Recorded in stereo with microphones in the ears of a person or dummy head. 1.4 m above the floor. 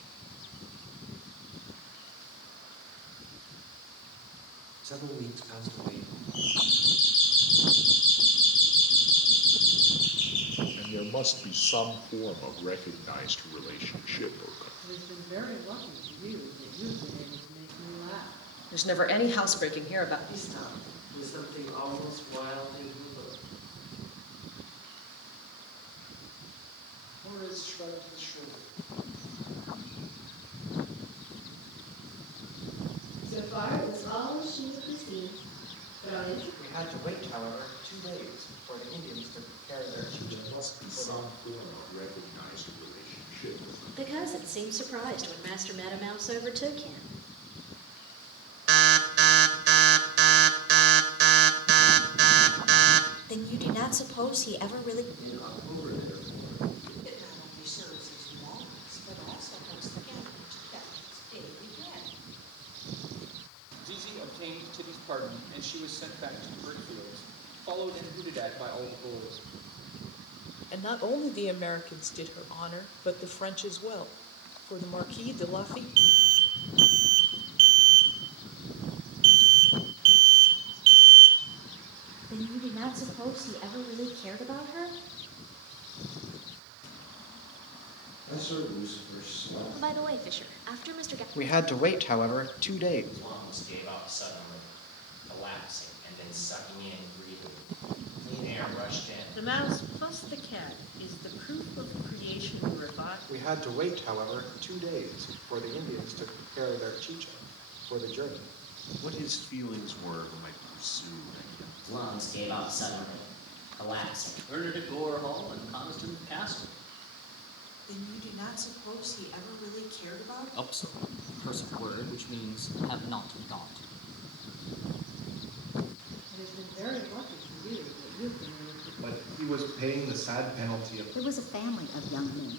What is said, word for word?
Several weeks passed away, and there must be some form of recognized relationship. We've been very lucky to you that you've been able to make me laugh. There's never any housebreaking here about this time. There's something almost wild in the look. Horace shrugged his shoulders. So far, it was all she had received, but on it. We had to wait, however, two days for the Indians to prepare their chicken. There must be some form of recognized relationship. Because it seemed surprised when Master Meadow Mouse overtook him. Then you do not suppose he ever really... In October, therefore. It not only serves his wants, but also helps the animals to catch its daily bread. Zizi obtained Tibby's pardon, and she was sent back to the bird fields, followed and hooted at by all the bulls. And not only the Americans did her honor, but the French as well, for the Marquis de Laffy... Then you do not suppose he ever really cared about her? I saw Lucifer smile. By the way, Fisher, after Mister Ga- We had to wait, however, two days. Lungs gave up suddenly, collapsing and then sucking in greedily. Clean air rushed in. The mouse plus the cat is the proof of creation revived. We had to wait, however, two days for the Indians to prepare their chicha for the journey. What his feelings were when I pursued him. Lungs gave up suddenly, collapsing. Bernard Gore Hall and Coniston Castle. Then you do not suppose he ever really cared about it? Upso, cursive word, which means have not thought. It has been very lucky for you that you've been able to... But he was paying the sad penalty of... There was a family of young men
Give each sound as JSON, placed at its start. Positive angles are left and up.
{"t": 4.8, "sound": "a man speaking", "side_deg": -20, "distance_m": 3.5}
{"t": 6.3, "sound": "a doorbell", "side_deg": 80, "distance_m": 5.5}
{"t": 10.8, "sound": "a man speaking", "side_deg": 35, "distance_m": 1.0}
{"t": 14.8, "sound": "a woman speaking", "side_deg": -30, "distance_m": 1.9}
{"t": 18.7, "sound": "a woman speaking", "side_deg": 60, "distance_m": 1.2}
{"t": 20.3, "sound": "a woman speaking", "side_deg": 75, "distance_m": 8.5}
{"t": 27.2, "sound": "a man speaking", "side_deg": 60, "distance_m": 4.5}
{"t": 33.2, "sound": "a woman speaking", "side_deg": 70, "distance_m": 7.5}
{"t": 36.6, "sound": "a man speaking", "side_deg": 35, "distance_m": 4.5}
{"t": 40.1, "sound": "a man speaking", "side_deg": 65, "distance_m": 4.0}
{"t": 44.0, "sound": "a woman speaking", "side_deg": -5, "distance_m": 3.5}
{"t": 48.7, "sound": "an alarm", "side_deg": -50, "distance_m": 1.9}
{"t": 53.3, "sound": "a woman speaking", "side_deg": 45, "distance_m": 0.8}
{"t": 55.1, "sound": "a man speaking", "side_deg": 75, "distance_m": 8.0}
{"t": 57.0, "sound": "a woman speaking", "side_deg": 55, "distance_m": 6.5}
{"t": 63.9, "sound": "a man speaking", "side_deg": -25, "distance_m": 3.0}
{"t": 70.7, "sound": "a woman speaking", "side_deg": 40, "distance_m": 0.6}
{"t": 76.0, "sound": "an alarm", "side_deg": -65, "distance_m": 0.8}
{"t": 82.3, "sound": "a woman speaking", "side_deg": -10, "distance_m": 1.5}
{"t": 88.2, "sound": "a man speaking", "side_deg": 70, "distance_m": 8.0}
{"t": 89.7, "sound": "a woman speaking", "side_deg": -60, "distance_m": 1.1}
{"t": 91.3, "sound": "a man speaking", "side_deg": 45, "distance_m": 0.7}
{"t": 93.1, "sound": "a man speaking", "side_deg": 60, "distance_m": 8.0}
{"t": 99.3, "sound": "a woman speaking", "side_deg": 65, "distance_m": 1.3}
{"t": 103.3, "sound": "a man speaking", "side_deg": -40, "distance_m": 3.0}
{"t": 109.0, "sound": "a man speaking", "side_deg": 65, "distance_m": 1.5}
{"t": 111.8, "sound": "a man speaking", "side_deg": 85, "distance_m": 2.5}
{"t": 114.4, "sound": "a man speaking", "side_deg": 10, "distance_m": 5.5}
{"t": 117.9, "sound": "a woman speaking", "side_deg": 85, "distance_m": 2.5}
{"t": 120.5, "sound": "a man speaking", "side_deg": 30, "distance_m": 0.9}
{"t": 126.3, "sound": "a woman speaking", "side_deg": 5, "distance_m": 2.5}
{"t": 129.0, "sound": "a man speaking", "side_deg": -35, "distance_m": 2.5}
{"t": 131.2, "sound": "a woman speaking", "side_deg": 80, "distance_m": 0.7}